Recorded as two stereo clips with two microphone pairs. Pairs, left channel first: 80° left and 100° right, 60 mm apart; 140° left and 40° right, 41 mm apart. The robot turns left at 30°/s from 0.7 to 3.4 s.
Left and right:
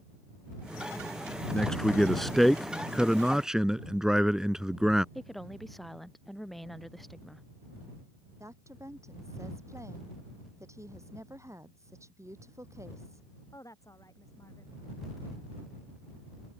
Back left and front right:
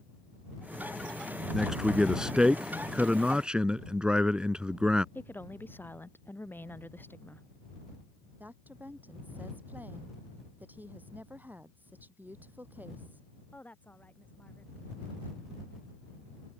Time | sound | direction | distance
1.5 | a man speaking | 20° left | ?
5.2 | a woman speaking | 165° left | ?
8.4 | a woman speaking | 75° right | ?
13.5 | a woman speaking | 100° left | ?